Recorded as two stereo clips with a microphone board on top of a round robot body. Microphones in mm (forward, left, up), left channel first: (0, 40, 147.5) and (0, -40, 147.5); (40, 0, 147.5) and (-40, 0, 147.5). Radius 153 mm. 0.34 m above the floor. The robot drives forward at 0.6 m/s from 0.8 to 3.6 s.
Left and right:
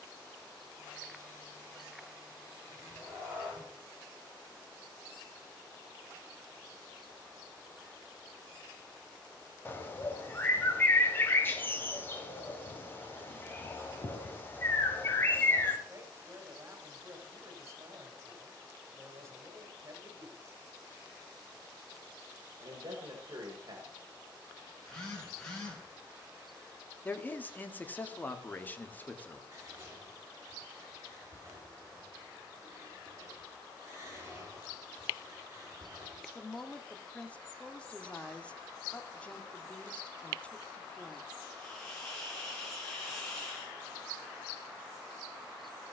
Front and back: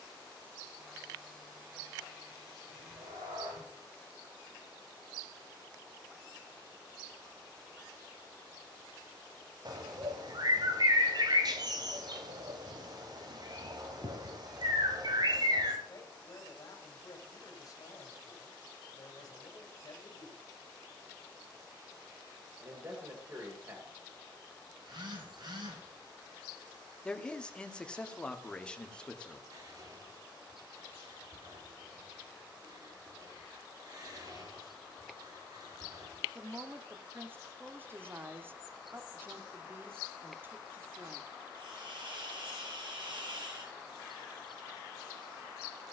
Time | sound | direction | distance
2.7 | a cat meowing | 160° right | 7.5 m
9.7 | a bird | 155° left | 1.9 m
15.9 | a man speaking | 35° right | 2.5 m
22.6 | a man speaking | 125° right | 2.5 m
24.8 | a phone buzzing | 170° left | 4 m
27.1 | a man speaking | 60° left | 1.5 m
29.5 | whispering | 145° right | 5 m
36.4 | a woman speaking | 150° left | 1.4 m
41.6 | a hiss | 175° left | 4.5 m